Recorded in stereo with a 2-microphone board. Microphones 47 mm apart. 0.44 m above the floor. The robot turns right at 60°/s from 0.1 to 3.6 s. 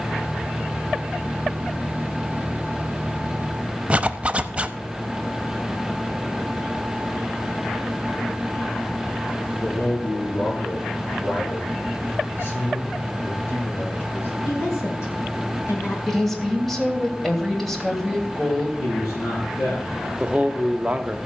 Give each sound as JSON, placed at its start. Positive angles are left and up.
{"t": 3.9, "sound": "a zipper", "side_deg": -25, "distance_m": 0.6}
{"t": 9.6, "sound": "a man speaking", "side_deg": 55, "distance_m": 4.5}
{"t": 14.4, "sound": "a woman speaking", "side_deg": 70, "distance_m": 5.5}
{"t": 16.1, "sound": "a woman speaking", "side_deg": 5, "distance_m": 2.5}
{"t": 18.8, "sound": "a man speaking", "side_deg": 65, "distance_m": 5.5}
{"t": 20.2, "sound": "a man speaking", "side_deg": -20, "distance_m": 0.9}